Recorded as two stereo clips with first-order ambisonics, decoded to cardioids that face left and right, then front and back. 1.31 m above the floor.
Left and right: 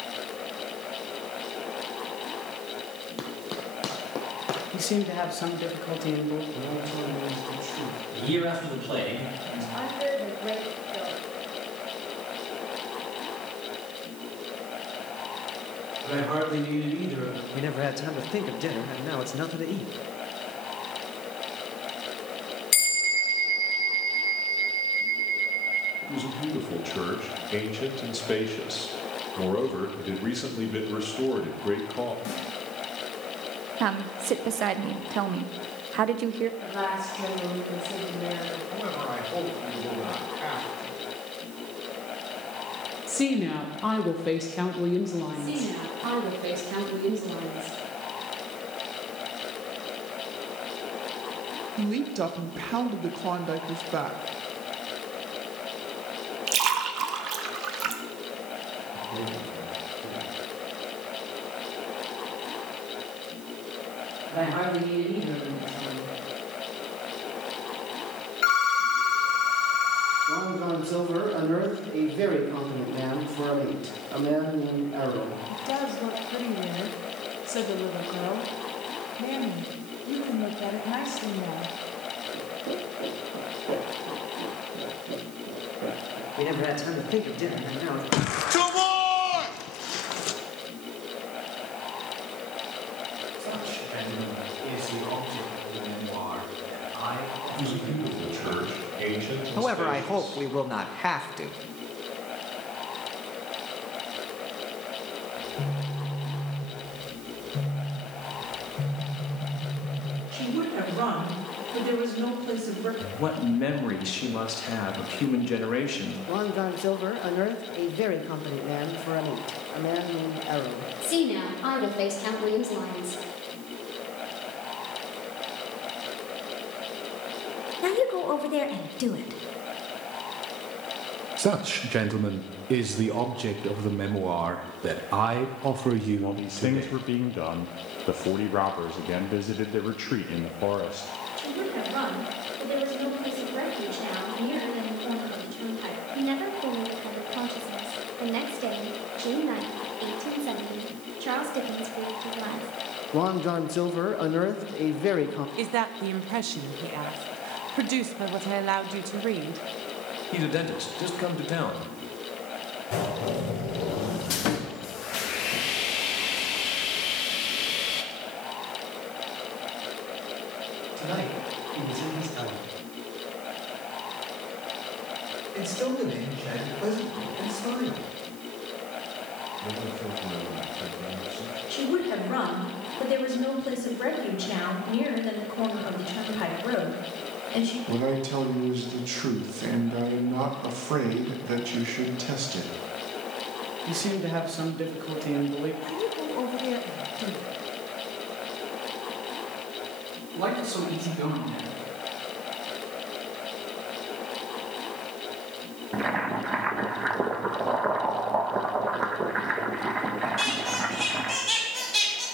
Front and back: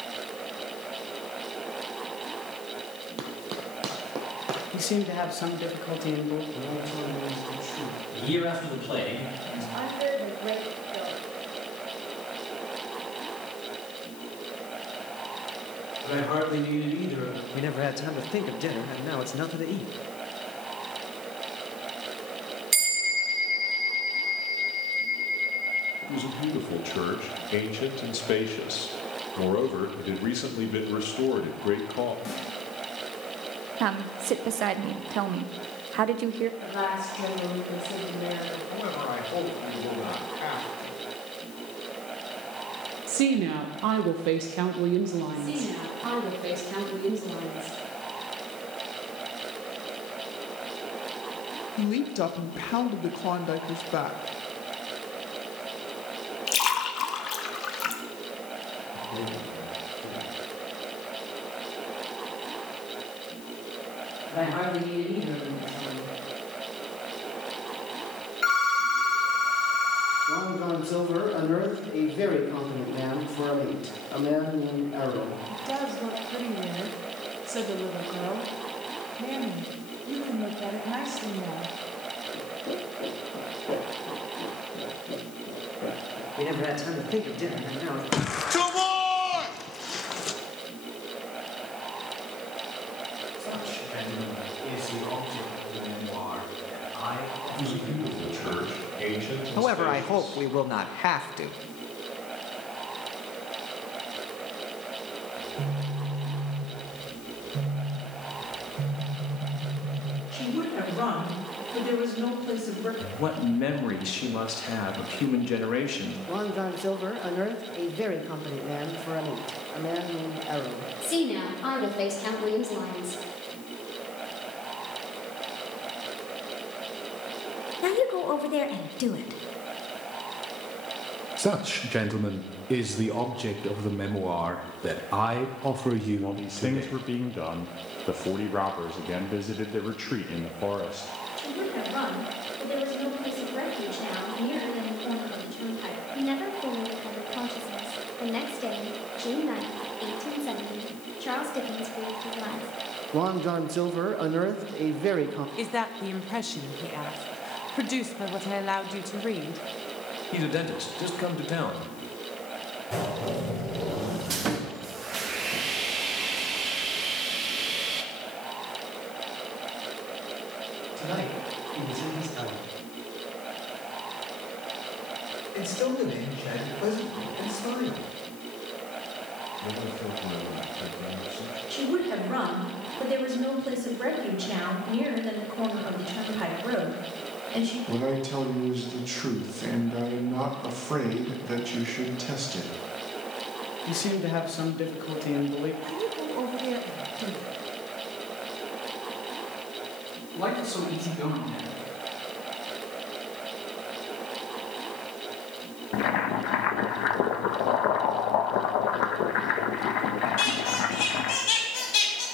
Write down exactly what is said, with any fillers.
He seemed to have some difficulty in moving. A year after the plague, Arthur the Great Philip. I hardly needed either. We never had time to think of dinner, and now it's nothing to eat. It was a beautiful church, ancient and spacious. Moreover, it had recently been restored at great cost. Come, sit beside me and tell me, how did you hear? The last general you considered there. However, I hope you will not have. See now, I will face Count William's lines. See now, I will face Count William's lines. He leaped up and pounded the Klondiker's back. I hardly needed either of them this morning. Long John Silver unearthed a very competent man for a mate, a man named Arrow. It does look pretty rare, said the little girl. Mammy, you can look at it nicely now. We never had time to think of dinner, and now it's... Come on! However, I hope we will not have to. She would have run, but there was no place of record. What memories she must have of human generation. Long John Silver unearthed a very competent man for a mate, a man named Arrow. See now, I will face Count William's lines. Now you go over there and do it. Such, gentlemen, is the object of the memoir that I offer you. While these today. Things were being done, the forty robbers again visited their retreat in the forest. She would have run, but there was no place of refuge now nearer than the corner of the turnpike. He never fully recovered consciousness. The next day, June ninth, eighteen seventy, Charles Dickens breathed his last. Long John Silver unearthed a very comp- Is that the impression, he asked, produced by what I allowed you to read? He's a dentist, just come to town. Tonight, he was in his element. And still the man chatted pleasantly and smiled. She would have run, but there was no place of refuge now nearer than the corner of the Turnpike Road. And she what I tell you is the truth, and I am not afraid that you should test it. You seem to have some difficulty in believing. Can you go over there and do it? Life is so easy going now.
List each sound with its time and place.
3.2 s running footsteps: 170° left, 1.5 m; by 4.6 s 130° left, 2.5 m
4.7 s a man speaking: 45° left, 1.3 m
6.5 s a man speaking: 80° right, 3.5 m
8.1 s a man speaking: 50° right, 6 m
9.7 s a woman speaking: 165° right, 1.4 m
16.0 s a woman speaking: 25° right, 3.5 m
17.5 s a man speaking: 40° left, 0.7 m
22.7 s a bell: 125° left, 1.7 m
26.0 s a man speaking: 10° left, 1.4 m
32.2 s a snare drum: 65° left, 1.4 m
33.8 s a woman speaking: 140° right, 0.6 m
36.6 s a woman speaking: 5° left, 2 m
38.7 s a man speaking: straight ahead, 2.5 m
43.1 s a woman speaking: 165° left, 0.7 m
45.3 s a woman speaking: 115° right, 1.5 m
51.8 s a woman speaking: 30° right, 0.9 m
56.5 s a splash: 50° right, 0.7 m
58.9 s a man speaking: 45° right, 3 m
64.3 s a woman speaking: 65° right, 4.5 m
68.4 s a phone ringing: 75° left, 1.9 m
70.3 s a man speaking: 45° right, 3 m
75.5 s a woman speaking: 105° left, 1.5 m
82.3 s footsteps: 85° right, 5.5 m; by 86.3 s 70° right, 7 m
86.4 s a man speaking: 75° left, 2 m
88.1 s a shout: 70° left, 0.6 m
93.4 s a man speaking: 95° right, 3.5 m
97.5 s a man speaking: 95° right, 5.5 m
99.6 s a man speaking: 10° left, 0.7 m
105.4 s a phone buzzing: 140° left, 1.9 m
110.3 s a woman speaking: 90° right, 4.5 m
113.0 s a man speaking: 45° left, 1.4 m
116.3 s a man speaking: 90° left, 0.9 m
121.0 s a woman speaking: 65° left, 2.5 m
127.8 s a woman speaking: 40° left, 1.0 m
131.4 s a man speaking: 105° right, 0.6 m
136.2 s a man speaking: 80° left, 0.5 m
141.4 s a woman speaking: 75° right, 4 m
146.2 s a woman speaking: 80° right, 1.4 m
153.1 s a man speaking: 130° left, 0.8 m
155.6 s a woman speaking: 80° right, 0.6 m
160.3 s a man speaking: 55° left, 1.3 m
162.9 s a zipper: 90° left, 2.5 m
164.3 s sawing: 120° left, 0.8 m
171.0 s a man speaking: 115° right, 3 m
175.5 s a man speaking: 10° right, 3.5 m
179.6 s a man speaking: 10° right, 1.8 m
181.7 s a woman speaking: 115° left, 3 m
187.9 s a man speaking: 110° right, 1.5 m
193.9 s a man speaking: 40° right, 1.7 m
195.8 s a woman speaking: 130° left, 1.3 m
200.3 s a man speaking: 75° right, 5 m
205.9 s boiling: 15° right, 0.8 m
210.4 s a squeak: 5° right, 3 m